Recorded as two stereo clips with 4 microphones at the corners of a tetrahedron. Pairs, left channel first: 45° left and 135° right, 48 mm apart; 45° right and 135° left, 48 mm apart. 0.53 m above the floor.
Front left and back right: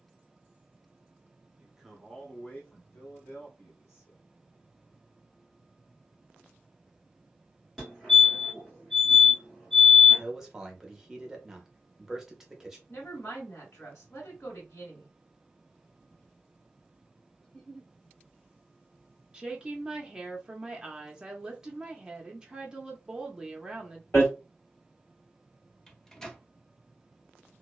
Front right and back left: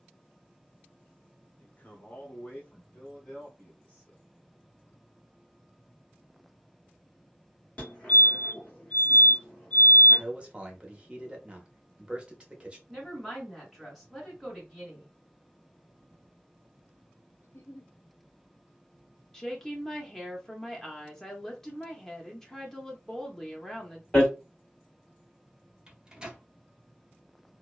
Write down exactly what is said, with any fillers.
They come all the way from Philadelphia, this stuff. Hill was falling, but he heeded it not, and burst it to the kitchen. Never mind that dress. Let it go to Guinea. Shaking my hair from my eyes, I lifted my head and tried to look boldly around the...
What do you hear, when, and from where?
1.6 s a man speaking: 70° right, 0.8 m; by 4.2 s 35° left, 1.5 m
7.8 s a fire alarm: 35° right, 1.8 m
10.2 s a man speaking: 155° left, 0.7 m
12.9 s a woman speaking: 50° left, 1.5 m
17.4 s a giggle: 35° right, 0.6 m
19.3 s a woman speaking: 100° right, 0.6 m
24.1 s hammering: 25° left, 1.7 m
25.9 s a microwave: 100° left, 0.5 m